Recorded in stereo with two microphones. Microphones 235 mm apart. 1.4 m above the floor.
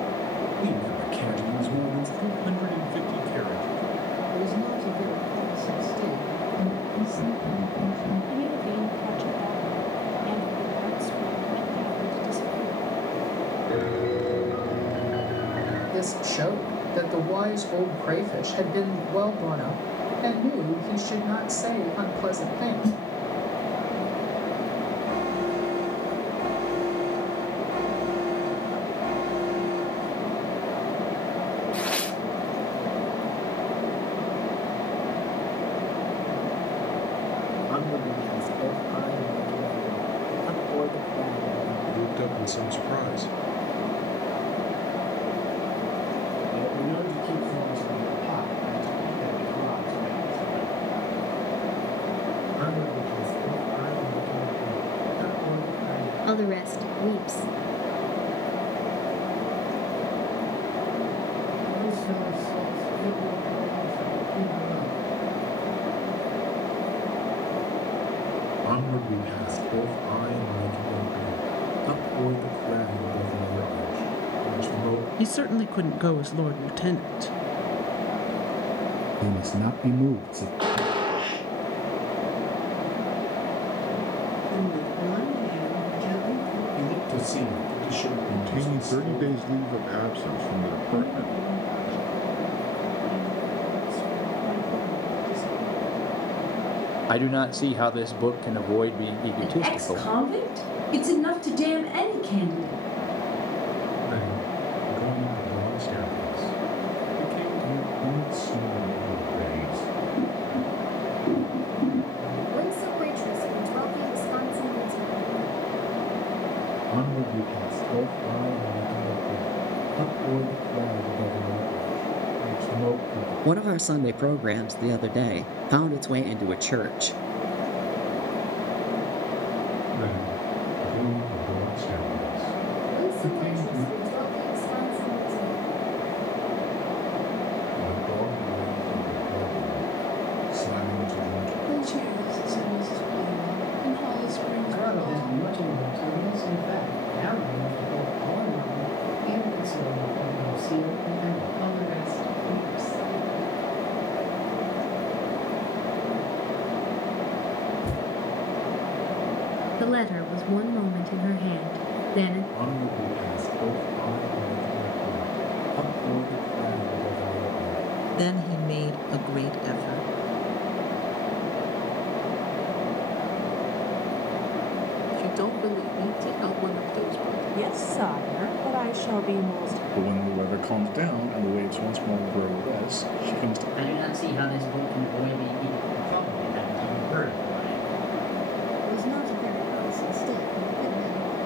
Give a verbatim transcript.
We never cared to use more than four hundred fifty carat. It was not a very promising state. He made a vain clutch at that, and with a bright spring went down to disappear. This showed that the wise old crayfish had been well brought up and knew he should not say unpleasant things. Up in some surprise. Well, we know to keep frogs in the pot and to eat them in rocks made of them. All the rest weeps. Onward we pass, both I and Mike walking. Up toward the crag above the mirage, which both... He certainly couldn't go as Lord Lieutenant. He must not be moved. So... And with one hand gently he looked to see that the ship obtaining thirty days leave of absence from the department. I do not see how this book can avoid being egotistical. Ex-convict? It's enough to damn any candidate. Then, going up the long staircase, we came to an old small base. Winsome waitress from Trophy, Wisconsin, Missouri. Onward we pass, both I and Mike walking. Up toward the crag above the mirage. One of our Sunday programs the other day found its way into a church. The letter was one moment in her hand, then... Onward we passed, both I and up toward the crag above the mirage. Then he made a great effort. If you don't believe me, take out one of those books. Yes, sire, but I shall be most... But when the weather calms down and the waves once more grow less, she comes to... I do not see how this book can avoid me eating the trouble we haven't even heard of.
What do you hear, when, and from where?
0.6 s a man speaking: 80° right, 3 m
2.2 s a man speaking: 60° right (ahead or behind), 1.7 m
4.3 s a woman speaking: 35° right (ahead or behind), 2.5 m
6.5 s a woman speaking: 60° left (ahead or behind), 9 m
8.3 s a woman speaking: 25° right (ahead or behind), 3.5 m
13.7 s a piano: 55° left (ahead or behind), 8.5 m
15.9 s a woman speaking: 15° right (ahead or behind), 3 m
22.8 s a snare drum: 70° left (ahead or behind), 2.0 m
25.1 s a buzzer: 45° left (ahead or behind), 6.5 m
31.7 s tearing paper: 5° left (ahead or behind), 1.2 m
37.7 s a man speaking: 15° left (ahead or behind), 2 m
41.9 s a man speaking: 50° left (ahead or behind), 1.2 m
46.5 s a man speaking: 35° left (ahead or behind), 8 m
52.5 s a man speaking: 50° left (ahead or behind), 7.5 m
56.2 s a woman speaking: 50° left (ahead or behind), 1.4 m
61.7 s a man speaking: 60° left (ahead or behind), 10 m
68.7 s a man speaking: 85° left, 3 m
75.2 s a woman speaking: 65° left (ahead or behind), 0.7 m
79.2 s a man speaking: 40° right (ahead or behind), 0.6 m
80.6 s a gunshot: 20° right (ahead or behind), 1.6 m
84.5 s a woman speaking: 55° left (ahead or behind), 6 m
86.8 s a man speaking: 30° left (ahead or behind), 4 m
88.3 s a man speaking: 60° right (ahead or behind), 0.6 m
90.9 s a woman speaking: 80° right, 3 m
97.1 s a man speaking: 20° left (ahead or behind), 0.9 m
99.4 s a woman speaking: 15° left (ahead or behind), 8.5 m
104.0 s a man speaking: 80° left, 2.5 m
108.0 s a man speaking: 20° right (ahead or behind), 2.5 m
110.2 s boiling: 55° left (ahead or behind), 9 m
112.5 s a woman speaking: 50° right (ahead or behind), 3.5 m
116.9 s a man speaking: 35° right (ahead or behind), 2.5 m
123.5 s a woman speaking: 50° right (ahead or behind), 0.6 m
129.9 s a man speaking: 80° right, 3.5 m
132.9 s a woman speaking: 20° left (ahead or behind), 5.5 m
137.8 s a man speaking: 40° left (ahead or behind), 6 m
141.7 s a woman speaking: centre (ahead or behind), 4 m
144.7 s a man speaking: 20° left (ahead or behind), 8.5 m
151.6 s a woman speaking: 40° left (ahead or behind), 8.5 m
157.8 s a thud: 55° left (ahead or behind), 7 m
159.8 s a woman speaking: 60° left (ahead or behind), 1.6 m
162.5 s a man speaking: 25° left (ahead or behind), 3 m
168.2 s a woman speaking: 80° left, 0.7 m
175.1 s a woman speaking: 80° left, 1.7 m
177.6 s a woman speaking: 10° right (ahead or behind), 1.6 m
179.9 s a man speaking: 35° right (ahead or behind), 1.2 m
183.8 s a man speaking: 35° left (ahead or behind), 6 m
185.9 s a man speaking: 45° left (ahead or behind), 7.5 m
188.9 s a woman speaking: 55° right (ahead or behind), 1.7 m